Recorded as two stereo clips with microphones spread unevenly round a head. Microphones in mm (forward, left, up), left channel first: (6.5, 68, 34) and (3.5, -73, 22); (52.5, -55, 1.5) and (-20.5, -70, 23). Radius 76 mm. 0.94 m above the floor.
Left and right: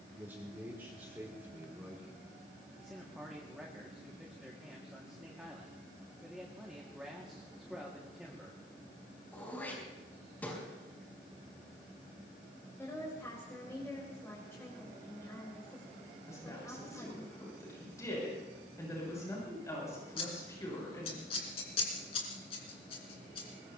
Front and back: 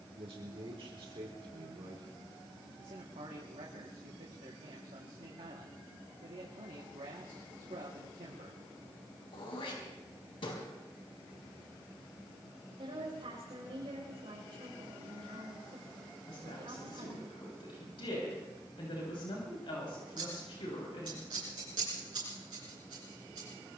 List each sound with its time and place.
0.1 s a man speaking: 170° right, 2.5 m
2.8 s a man speaking: 175° right, 2.0 m
9.3 s throat clearing: 10° left, 4 m
12.8 s a woman speaking: 165° left, 4.5 m
16.3 s a woman speaking: 20° left, 7 m
20.2 s scissors: 140° left, 3 m